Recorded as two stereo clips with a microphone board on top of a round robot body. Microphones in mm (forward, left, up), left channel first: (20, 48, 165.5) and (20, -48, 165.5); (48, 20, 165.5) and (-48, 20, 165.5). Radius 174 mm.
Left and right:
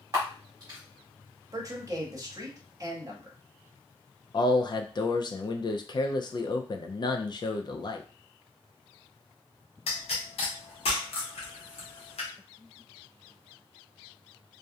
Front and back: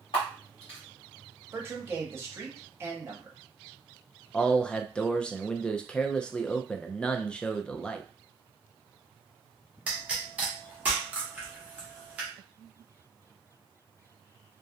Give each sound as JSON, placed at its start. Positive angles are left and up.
{"t": 0.1, "sound": "a camera shutter", "azimuth_deg": -40, "distance_m": 0.9}
{"t": 1.5, "sound": "a man speaking", "azimuth_deg": -125, "distance_m": 1.0}
{"t": 4.3, "sound": "a man speaking", "azimuth_deg": 80, "distance_m": 0.5}
{"t": 9.9, "sound": "a pop", "azimuth_deg": 105, "distance_m": 0.9}